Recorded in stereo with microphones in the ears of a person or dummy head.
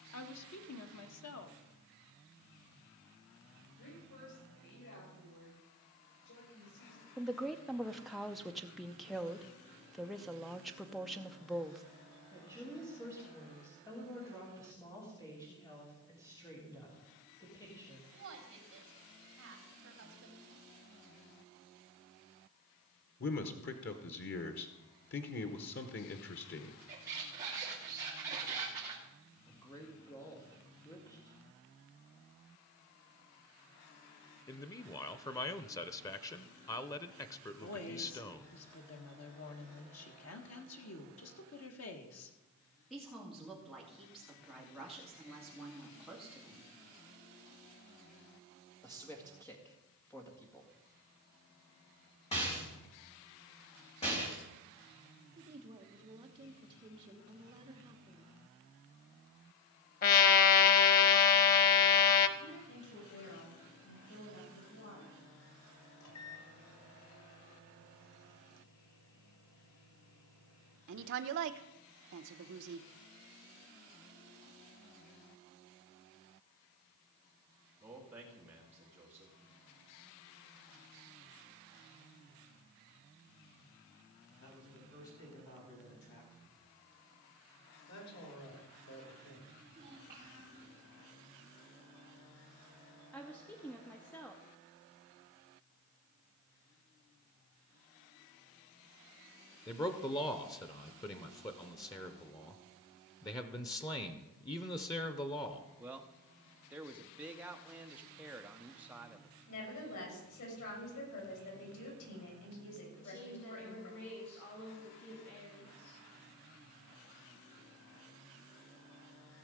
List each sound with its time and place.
0.1 s a woman speaking: 80° left, 1.3 m
3.8 s a woman speaking: 70° left (ahead or behind), 6 m
7.2 s a woman speaking: centre (ahead or behind), 0.6 m
12.3 s a woman speaking: 20° left (ahead or behind), 3 m
18.1 s a woman speaking: 65° right (ahead or behind), 2.5 m
23.2 s a man speaking: 55° left (ahead or behind), 0.8 m
26.9 s a squeak: 20° right (ahead or behind), 2.5 m
29.5 s a man speaking: 15° left (ahead or behind), 1.3 m
34.5 s a man speaking: 20° left (ahead or behind), 0.6 m
37.6 s a woman speaking: 70° left (ahead or behind), 1.4 m
42.9 s a woman speaking: 5° right (ahead or behind), 3 m
48.8 s a man speaking: 10° left (ahead or behind), 1.8 m
52.3 s a rattle: 30° left (ahead or behind), 3 m
55.4 s a woman speaking: 25° right (ahead or behind), 1.4 m
60.0 s a trumpet: 45° left (ahead or behind), 0.9 m
62.4 s a woman speaking: 70° left (ahead or behind), 7 m
66.0 s a microwave: 80° left, 2 m
70.9 s a woman speaking: 60° right (ahead or behind), 0.7 m
77.8 s a man speaking: 10° right (ahead or behind), 2 m
84.4 s a man speaking: 65° left (ahead or behind), 6.5 m
87.9 s a man speaking: 80° left, 4 m
89.7 s a child speaking: 25° right (ahead or behind), 3 m
93.1 s a woman speaking: 5° left (ahead or behind), 0.8 m
99.7 s a man speaking: 20° left (ahead or behind), 0.7 m
105.8 s a man speaking: 10° right (ahead or behind), 0.8 m
109.5 s a woman speaking: 85° left, 7.5 m
113.0 s a woman speaking: 55° left (ahead or behind), 3 m